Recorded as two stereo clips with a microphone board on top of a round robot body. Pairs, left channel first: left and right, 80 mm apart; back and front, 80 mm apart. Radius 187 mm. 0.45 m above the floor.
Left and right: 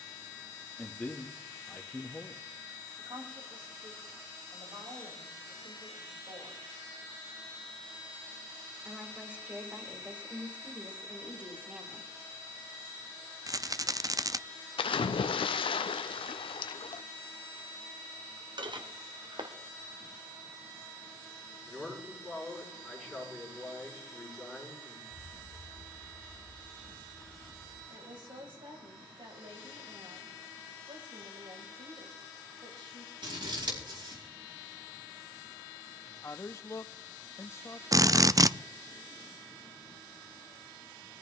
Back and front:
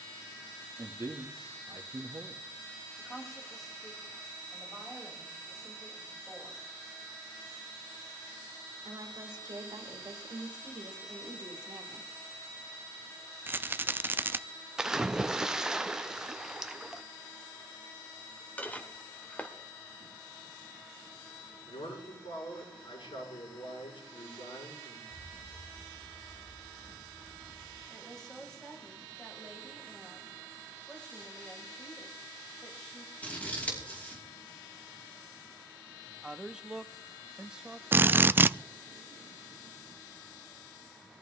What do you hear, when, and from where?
0.8 s a man speaking: 25° left, 1.3 m
3.0 s a woman speaking: 90° right, 4 m
8.8 s a woman speaking: 20° right, 2.5 m
13.5 s a rattle: 60° right, 0.6 m
14.8 s a splash: 85° left, 0.5 m
18.6 s dishes clattering: 110° right, 1.3 m
21.6 s a man speaking: 175° right, 7.5 m
25.1 s an explosion: 140° right, 5 m
27.9 s a woman speaking: 100° right, 3.5 m
33.2 s scissors: 110° right, 4.5 m
36.1 s a man speaking: 75° left, 0.8 m
37.9 s a drill: 60° right, 0.5 m